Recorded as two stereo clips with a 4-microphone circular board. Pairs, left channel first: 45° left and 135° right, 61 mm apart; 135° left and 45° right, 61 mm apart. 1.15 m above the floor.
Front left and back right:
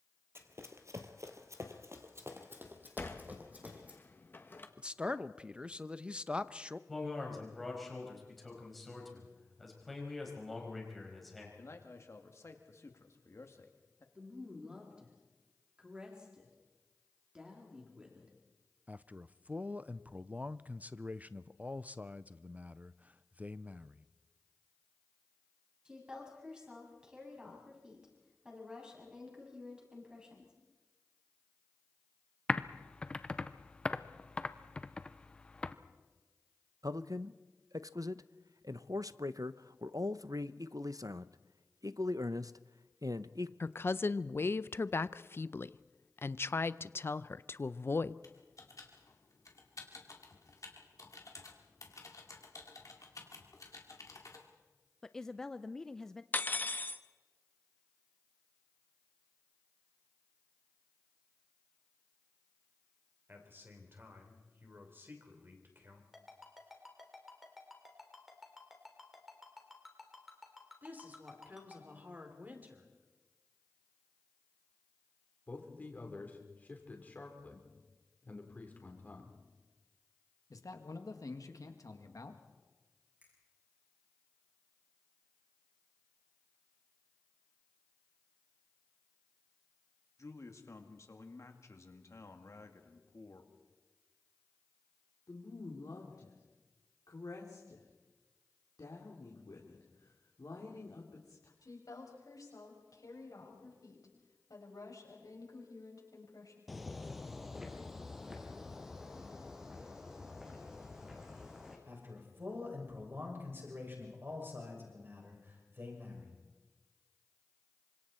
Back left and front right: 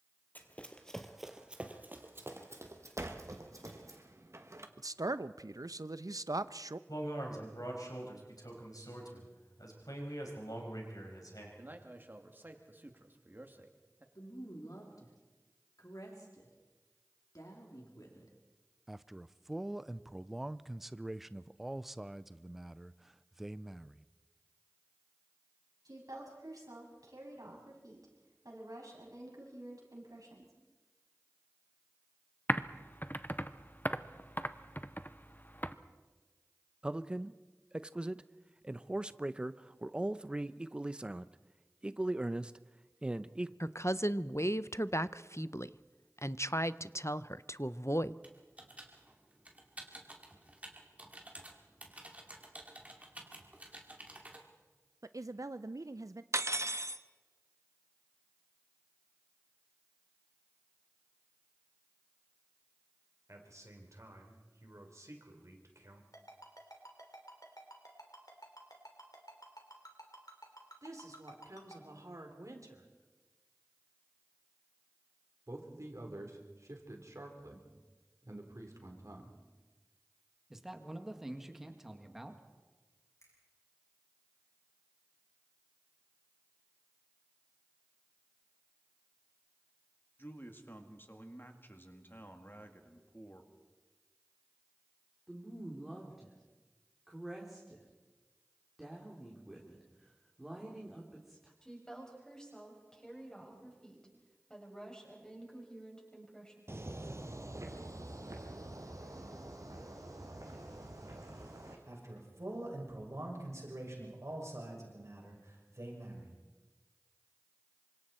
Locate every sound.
0.3 s running footsteps: 170° right, 2 m; by 4.0 s 70° right, 4.5 m
3.0 s a sliding door: 10° right, 1.4 m
4.8 s a man speaking: 60° right, 0.7 m
6.9 s a man speaking: 135° left, 5.5 m
11.6 s a man speaking: 10° left, 2.5 m
14.2 s a woman speaking: 150° left, 3 m
18.9 s a man speaking: 125° right, 0.5 m
25.9 s a woman speaking: 60° right, 6.5 m
32.5 s typing on a keyboard: 105° left, 0.8 m
36.8 s a man speaking: 120° right, 0.7 m
43.6 s a woman speaking: 95° left, 0.5 m
48.2 s typing on a keyboard: 20° left, 2.5 m
55.0 s a woman speaking: 35° right, 0.5 m
56.3 s cutlery clinking: 10° right, 0.8 m
63.3 s a man speaking: 80° right, 4 m
66.1 s a ringtone: 140° left, 3 m
70.8 s a woman speaking: 75° right, 3.5 m
75.5 s a man speaking: 15° right, 3.5 m
80.5 s a man speaking: 35° left, 1.9 m
83.2 s a finger snap: 165° left, 8.5 m
90.2 s a man speaking: 80° left, 2 m
95.3 s a woman speaking: 40° left, 3 m
101.6 s a woman speaking: 55° left, 7 m
106.7 s footsteps: 45° right, 1.4 m; by 111.8 s 55° right, 4 m
111.9 s a man speaking: 85° right, 6 m